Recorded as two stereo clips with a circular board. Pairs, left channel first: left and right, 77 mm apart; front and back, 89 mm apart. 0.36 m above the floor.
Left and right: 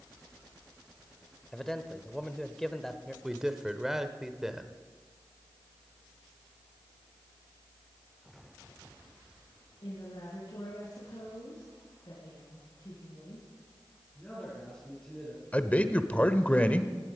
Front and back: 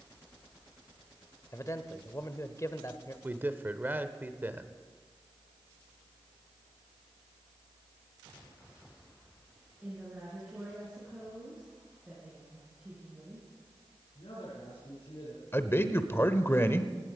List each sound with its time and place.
1.5 s a man speaking: 5° left, 1.0 m
3.2 s a man speaking: 165° right, 0.8 m
9.8 s a woman speaking: 105° left, 5.5 m
14.2 s a man speaking: 15° left, 7 m
15.5 s a man speaking: 35° left, 0.9 m